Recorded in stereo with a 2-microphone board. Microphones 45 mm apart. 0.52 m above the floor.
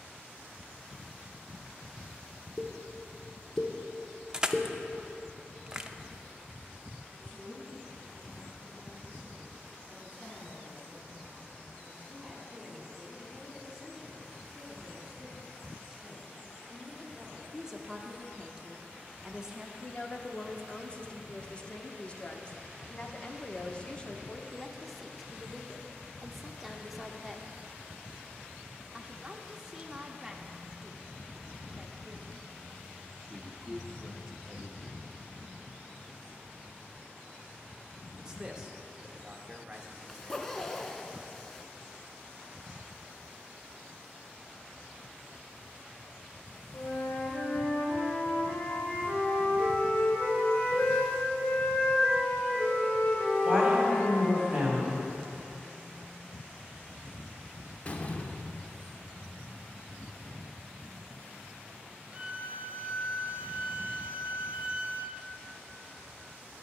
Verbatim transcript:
He's a popular painter, and his hand we know that the woman's own system feels the strain of these drugs, and that the embryo is usually forced. He left his seat to the window and sat down beside the bed. I should like to see my grandma, said Queenie. We were good friends at everything. What's this? The doctor rising.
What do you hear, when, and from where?
2.6 s a pop: 10° left (ahead or behind), 1.1 m
4.3 s crushing: 15° right (ahead or behind), 0.5 m
7.2 s a woman speaking: 25° left (ahead or behind), 4 m
12.1 s a woman speaking: 10° right (ahead or behind), 1.7 m
17.5 s a woman speaking: 15° right (ahead or behind), 1.0 m
19.8 s a woman speaking: 25° left (ahead or behind), 0.8 m
24.5 s a woman speaking: 5° right (ahead or behind), 0.9 m
28.9 s a woman speaking: 10° right (ahead or behind), 0.8 m
33.3 s a man speaking: centre (ahead or behind), 0.7 m
38.2 s a man speaking: 20° right (ahead or behind), 1.0 m
40.1 s a zipper: 5° left (ahead or behind), 0.8 m
46.7 s a flute: 65° left (ahead or behind), 1.9 m
53.5 s a woman speaking: 20° right (ahead or behind), 3 m
57.9 s a door slam: 35° left (ahead or behind), 0.8 m
62.1 s a violin: 30° right (ahead or behind), 0.9 m